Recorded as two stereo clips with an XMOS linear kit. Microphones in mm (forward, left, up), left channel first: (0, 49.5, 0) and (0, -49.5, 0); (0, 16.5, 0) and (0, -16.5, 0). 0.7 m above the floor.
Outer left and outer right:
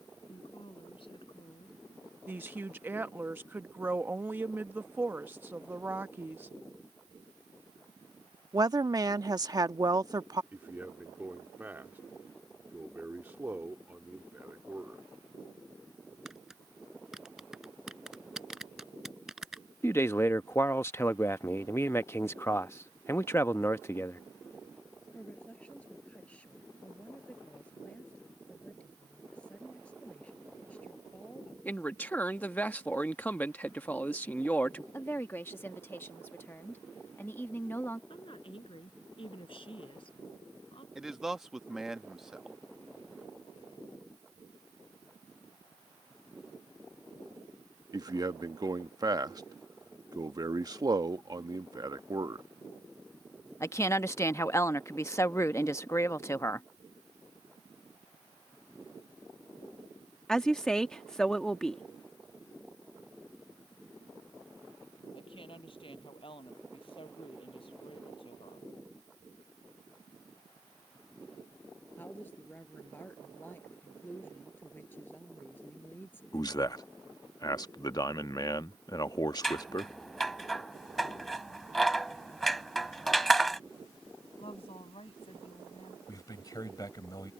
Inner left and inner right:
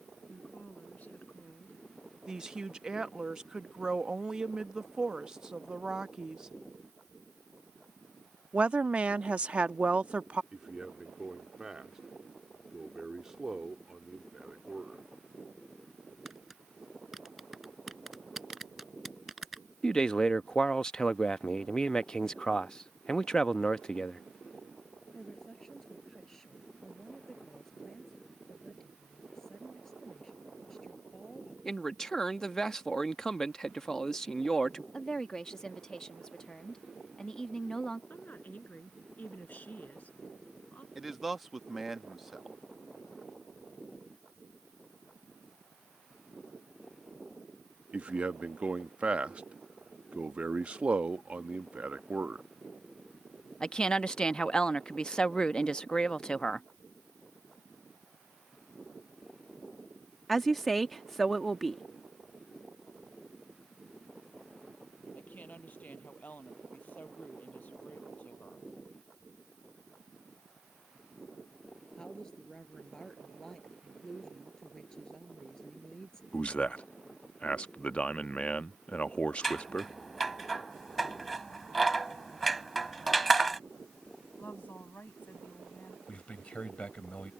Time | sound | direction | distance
0.3 | a woman speaking | 65° left (ahead or behind) | ?
2.3 | a woman speaking | 20° right (ahead or behind) | ?
8.5 | a woman speaking | 40° right (ahead or behind) | ?
10.5 | a man speaking | 20° right (ahead or behind) | ?
16.2 | tapping | 5° right (ahead or behind) | ?
19.8 | a man speaking | 25° left (ahead or behind) | ?
25.1 | a woman speaking | 15° left (ahead or behind) | ?
31.6 | a man speaking | 15° left (ahead or behind) | ?
34.9 | a woman speaking | 20° left (ahead or behind) | ?
38.1 | a woman speaking | 65° left (ahead or behind) | ?
41.0 | a man speaking | 5° right (ahead or behind) | ?
47.9 | a man speaking | 40° right (ahead or behind) | ?
53.6 | a woman speaking | 30° left (ahead or behind) | ?
60.3 | a woman speaking | 5° left (ahead or behind) | ?
65.2 | a woman speaking | 60° left (ahead or behind) | ?
72.0 | a woman speaking | 20° left (ahead or behind) | ?
76.3 | a man speaking | 40° left (ahead or behind) | ?
79.4 | scissors | centre (ahead or behind) | ?
84.4 | a woman speaking | 80° left | ?
86.1 | a man speaking | 40° left (ahead or behind) | ?